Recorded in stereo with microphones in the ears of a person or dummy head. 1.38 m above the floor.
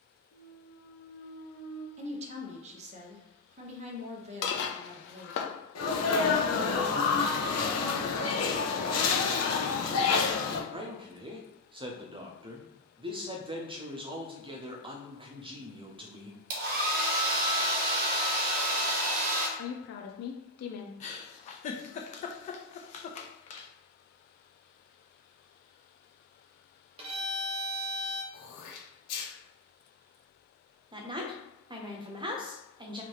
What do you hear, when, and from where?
0.3 s a clunk: 75° left (ahead or behind), 1.0 m
2.0 s a woman speaking: 35° right (ahead or behind), 0.8 m
4.4 s dishes clattering: 65° left (ahead or behind), 0.8 m
5.8 s a sneeze: 80° left, 1.3 m
10.7 s a man speaking: 20° right (ahead or behind), 0.7 m
16.5 s a hair dryer: 50° right (ahead or behind), 0.8 m
19.6 s a woman speaking: 60° left (ahead or behind), 0.6 m
21.0 s a giggle: 40° left (ahead or behind), 0.7 m
27.0 s a violin: 30° right (ahead or behind), 1.0 m
28.3 s throat clearing: 65° left (ahead or behind), 1.6 m
30.9 s a woman speaking: 20° right (ahead or behind), 0.8 m